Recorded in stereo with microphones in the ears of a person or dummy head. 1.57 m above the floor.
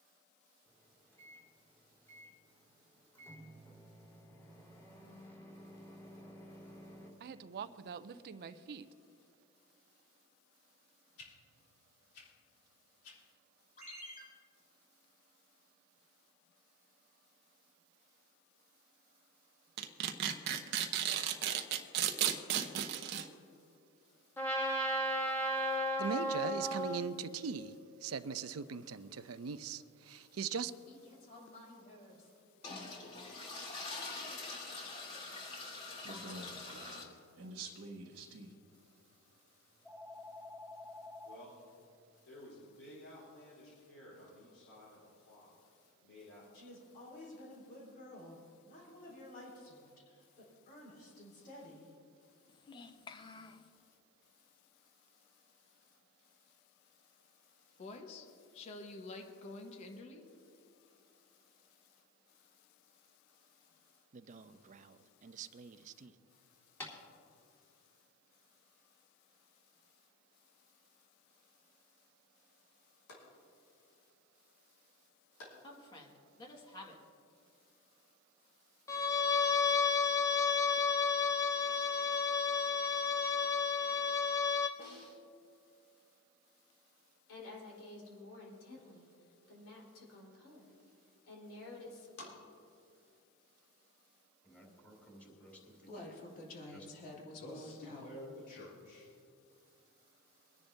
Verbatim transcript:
I had to walk without lifting my feet. The Major is coming in to tea, said Missus Hoopington to her niece. He's just... He gets on my nerves. And displayed his teeth. Well, there was a big outlandish carrot on each side of the clock, made out of... She has always been a good girl, not one of your light sort, but earnest and steady. Boys, shall you like going to Enderley? The dog growled and displayed his teeth. Come, friend, let us have it. And as I gazed more intently, the map took on color and narrowed its... When that cork comes abreast of the... Life of the giant's head was rolling down. The church.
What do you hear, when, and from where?
0.7 s a microwave: 10° left (ahead or behind), 3.5 m
7.2 s a woman speaking: 55° right (ahead or behind), 0.6 m
11.2 s a whoosh: 60° left (ahead or behind), 3.5 m
13.8 s a ringtone: 40° left (ahead or behind), 4.5 m
19.8 s tearing paper: 65° right (ahead or behind), 0.9 m
24.4 s a trumpet: 10° left (ahead or behind), 1.6 m
26.0 s a man speaking: 70° right (ahead or behind), 0.6 m
30.9 s a woman speaking: 40° left (ahead or behind), 4.5 m
32.6 s a toilet flushing: 30° left (ahead or behind), 2.5 m
36.0 s a man speaking: 70° right (ahead or behind), 1.2 m
39.7 s a phone ringing: 5° left (ahead or behind), 4 m
41.2 s a man speaking: 75° left (ahead or behind), 4 m
46.5 s a woman speaking: 50° left (ahead or behind), 4 m
52.5 s a child speaking: 30° left (ahead or behind), 0.8 m
57.8 s a woman speaking: 35° left (ahead or behind), 1.2 m
64.1 s a man speaking: 45° right (ahead or behind), 0.6 m
66.8 s tapping: 10° left (ahead or behind), 3.5 m
73.1 s chopping: 70° left (ahead or behind), 4.5 m
75.6 s a woman speaking: 20° left (ahead or behind), 2.0 m
78.9 s a violin: 20° left (ahead or behind), 0.5 m
84.8 s a snare drum: 30° left (ahead or behind), 3.5 m
87.3 s a woman speaking: 75° left (ahead or behind), 4.5 m
92.2 s tapping: 70° left (ahead or behind), 4.5 m
94.4 s a man speaking: 5° left (ahead or behind), 4 m
95.9 s a woman speaking: 50° left (ahead or behind), 3 m
97.4 s a man speaking: 60° left (ahead or behind), 2.5 m